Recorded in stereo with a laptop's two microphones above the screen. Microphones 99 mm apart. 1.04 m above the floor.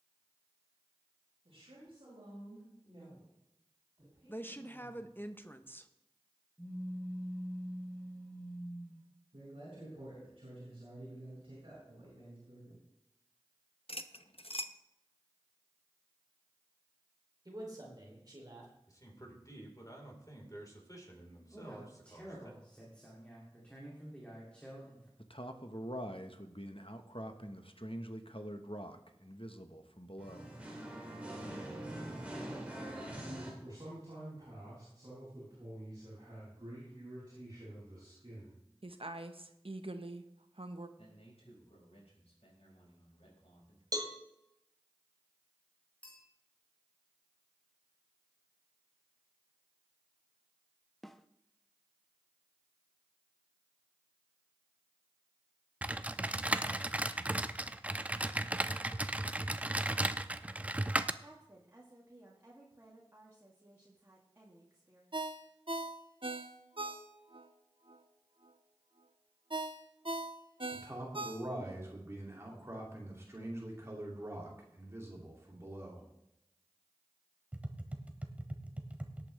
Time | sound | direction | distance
1.4 | a woman speaking | 65° right (ahead or behind) | 4 m
4.3 | a woman speaking | 20° left (ahead or behind) | 0.7 m
6.6 | a pop | 15° left (ahead or behind) | 4 m
9.3 | a man speaking | 65° right (ahead or behind) | 5 m
13.9 | cutlery clinking | 75° left (ahead or behind) | 0.5 m
17.4 | a man speaking | 40° right (ahead or behind) | 3 m
18.9 | a man speaking | 35° left (ahead or behind) | 4 m
21.5 | a man speaking | 15° left (ahead or behind) | 2 m
25.2 | a man speaking | 65° left (ahead or behind) | 1.1 m
30.2 | singing | 10° right (ahead or behind) | 2 m
33.6 | a man speaking | 40° right (ahead or behind) | 6.5 m
38.8 | a woman speaking | 65° right (ahead or behind) | 1.0 m
41.0 | a man speaking | 90° left | 5 m
43.9 | a cowbell | 45° right (ahead or behind) | 1.4 m
46.0 | a bell | 15° left (ahead or behind) | 2.5 m
51.0 | a snare drum | centre (ahead or behind) | 0.6 m
55.8 | typing on a keyboard | 15° right (ahead or behind) | 0.5 m
61.2 | a woman speaking | 25° right (ahead or behind) | 2 m
65.1 | a ringtone | 60° right (ahead or behind) | 0.9 m
70.7 | a man speaking | 25° right (ahead or behind) | 2.5 m
77.5 | tapping | 15° right (ahead or behind) | 1.3 m